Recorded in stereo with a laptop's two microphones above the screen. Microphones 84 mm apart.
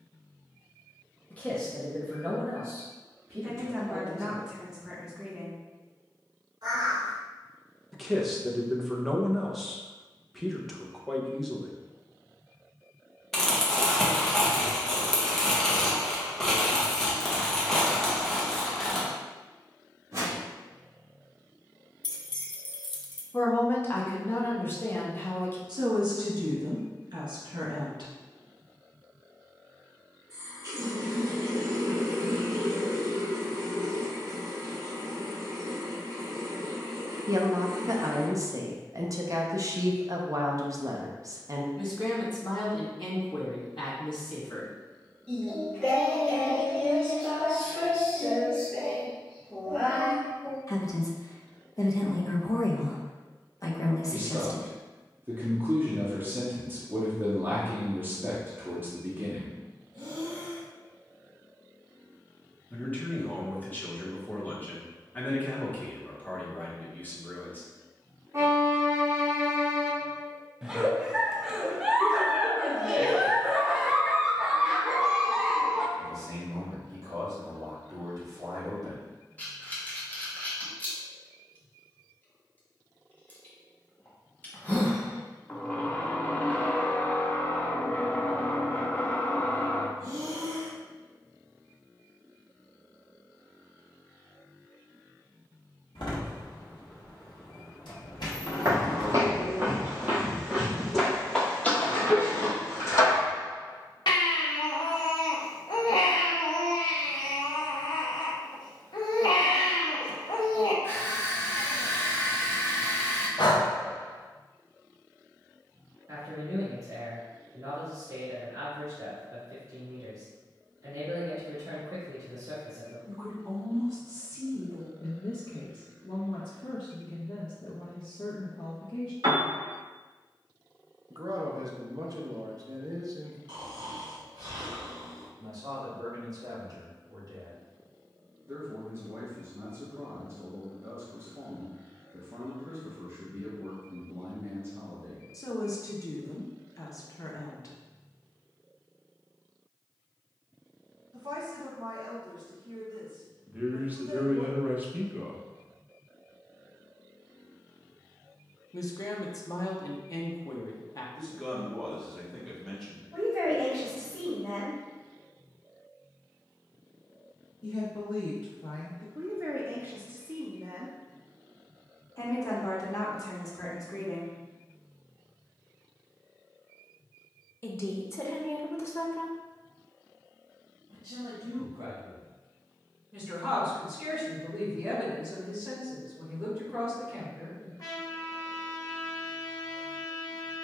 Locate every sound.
1.3 s a man speaking: 25° left (ahead or behind), 0.8 m; by 4.4 s 45° right (ahead or behind), 2.5 m
3.4 s a woman speaking: 5° right (ahead or behind), 1.0 m
6.6 s a bird: 55° right (ahead or behind), 2.0 m
7.9 s a man speaking: centre (ahead or behind), 0.5 m
13.3 s crumpling: 5° left (ahead or behind), 0.8 m
20.1 s a whoosh: 40° right (ahead or behind), 1.5 m
22.0 s keys jangling: 70° left (ahead or behind), 0.6 m
23.3 s a woman speaking: 30° left (ahead or behind), 0.6 m
25.7 s a woman speaking: 65° right (ahead or behind), 1.6 m
30.3 s a running tap: 55° right (ahead or behind), 1.0 m
37.3 s a woman speaking: 45° right (ahead or behind), 0.6 m
41.8 s a man speaking: 75° left (ahead or behind), 1.5 m
45.3 s singing: 10° left (ahead or behind), 1.2 m
50.7 s a woman speaking: 50° left (ahead or behind), 0.6 m
54.1 s a man speaking: 25° right (ahead or behind), 0.7 m
59.9 s breathing: 75° right (ahead or behind), 2.0 m
62.7 s a man speaking: 20° left (ahead or behind), 0.9 m
68.3 s a violin: 40° right (ahead or behind), 0.8 m
70.6 s a giggle: 10° right (ahead or behind), 0.6 m
76.0 s a man speaking: 50° right (ahead or behind), 1.9 m
79.4 s breathing: 20° left (ahead or behind), 0.8 m
85.5 s a squeak: 25° left (ahead or behind), 0.6 m
90.0 s breathing: 55° right (ahead or behind), 2.0 m
96.0 s a door slam: 70° left (ahead or behind), 1.1 m
98.7 s footsteps: 45° right (ahead or behind), 1.9 m; by 103.2 s 45° left (ahead or behind), 1.6 m
104.1 s a baby crying: 70° left (ahead or behind), 0.7 m
110.8 s crushing: 30° left (ahead or behind), 0.9 m
113.4 s breathing: 75° left (ahead or behind), 0.6 m
116.1 s a man speaking: 45° right (ahead or behind), 1.6 m
123.1 s a woman speaking: 50° right (ahead or behind), 1.8 m
125.0 s a woman speaking: 70° left (ahead or behind), 0.9 m
129.2 s a piano: 65° right (ahead or behind), 1.6 m
131.1 s a man speaking: 55° right (ahead or behind), 0.6 m
133.5 s snoring: 75° right (ahead or behind), 2.0 m
135.4 s a man speaking: 50° right (ahead or behind), 1.2 m
138.5 s a man speaking: 30° right (ahead or behind), 0.8 m
145.3 s a woman speaking: 45° left (ahead or behind), 0.9 m
151.1 s a woman speaking: 65° right (ahead or behind), 1.4 m
153.5 s a man speaking: 20° right (ahead or behind), 0.6 m
158.7 s a man speaking: 50° left (ahead or behind), 0.7 m
161.2 s a man speaking: 5° left (ahead or behind), 0.9 m
163.1 s a woman speaking: 25° right (ahead or behind), 1.5 m
167.6 s a woman speaking: 75° left (ahead or behind), 0.8 m
169.2 s a woman speaking: 30° right (ahead or behind), 0.6 m
172.2 s a woman speaking: 45° left (ahead or behind), 1.1 m
177.6 s a woman speaking: 35° left (ahead or behind), 0.8 m
180.9 s a man speaking: 70° right (ahead or behind), 1.7 m
183.1 s a woman speaking: 20° right (ahead or behind), 1.5 m
187.8 s a trumpet: 55° left (ahead or behind), 1.3 m